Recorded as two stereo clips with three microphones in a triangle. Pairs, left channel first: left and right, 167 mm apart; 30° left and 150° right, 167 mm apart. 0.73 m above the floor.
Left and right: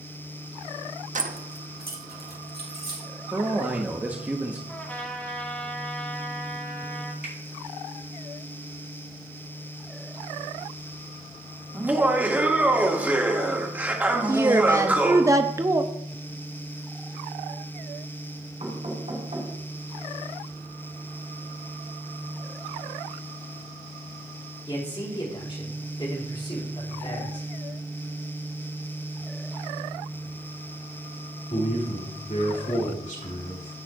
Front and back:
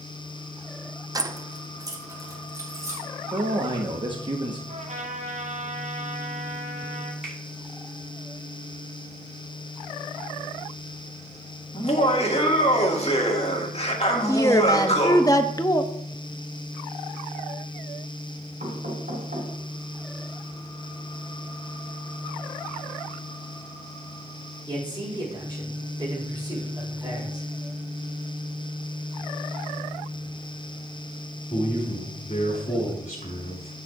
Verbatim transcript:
Oh, I know this. Cubans. Why, hello there, and Hear welcome. That, do that too. He had seen the abduction, been in pursuit of the parents. Believe me, they are full of the spirit of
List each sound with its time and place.
1.1 s keys jangling: 90° right, 0.6 m; by 3.0 s 80° right, 3 m
3.3 s a man speaking: 160° right, 1.0 m
4.7 s a trumpet: 170° left, 1.8 m
7.2 s a finger snap: 120° left, 5 m
11.7 s laughter: 15° right, 1.8 m
14.3 s a woman speaking: 30° right, 0.7 m
18.6 s knocking: 135° right, 5 m
24.7 s a man speaking: 140° left, 4 m
31.5 s a man speaking: 60° left, 4.5 m